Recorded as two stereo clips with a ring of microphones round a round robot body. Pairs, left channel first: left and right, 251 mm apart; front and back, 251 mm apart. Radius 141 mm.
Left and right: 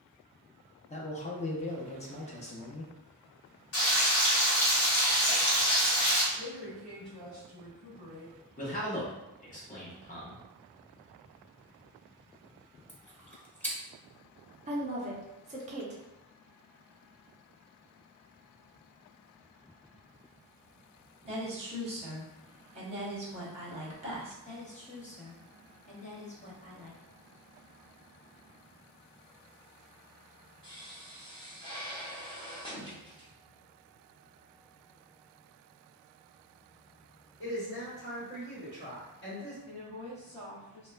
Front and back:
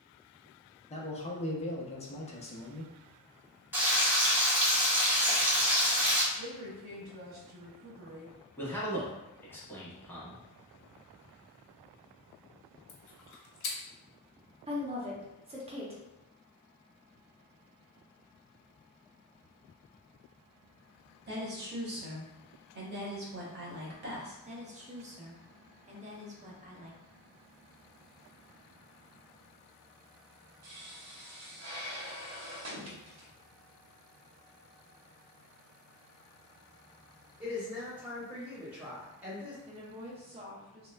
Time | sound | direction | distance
0.9 | a man speaking | 45° left | 0.7 m
3.7 | frying | 100° left | 1.3 m
6.3 | a woman speaking | 155° left | 1.3 m
8.6 | a man speaking | 75° left | 1.0 m
12.9 | chewing | 5° left | 0.7 m
14.7 | a woman speaking | 130° right | 0.7 m
21.3 | a woman speaking | 150° right | 0.9 m
24.4 | a woman speaking | 135° left | 0.7 m
30.6 | a pop | 160° left | 0.7 m
37.4 | a woman speaking | 100° left | 1.5 m
39.7 | a woman speaking | 135° left | 0.7 m